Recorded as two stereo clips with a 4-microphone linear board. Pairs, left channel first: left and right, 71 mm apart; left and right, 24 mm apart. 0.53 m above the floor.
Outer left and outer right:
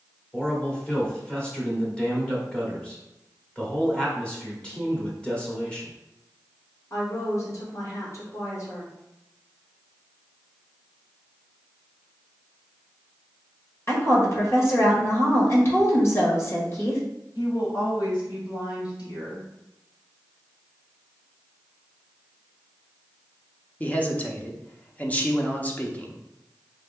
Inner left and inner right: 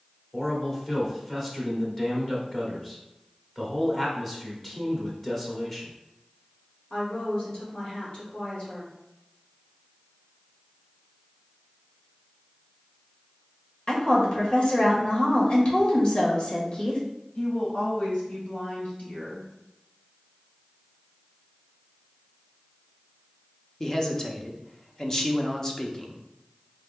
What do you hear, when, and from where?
0.3 s a man speaking: 15° left (ahead or behind), 1.3 m
6.9 s a woman speaking: 50° left (ahead or behind), 2.5 m
13.9 s a woman speaking: 40° left (ahead or behind), 1.7 m
17.4 s a woman speaking: 70° left (ahead or behind), 2.5 m
23.8 s a man speaking: 25° left (ahead or behind), 0.7 m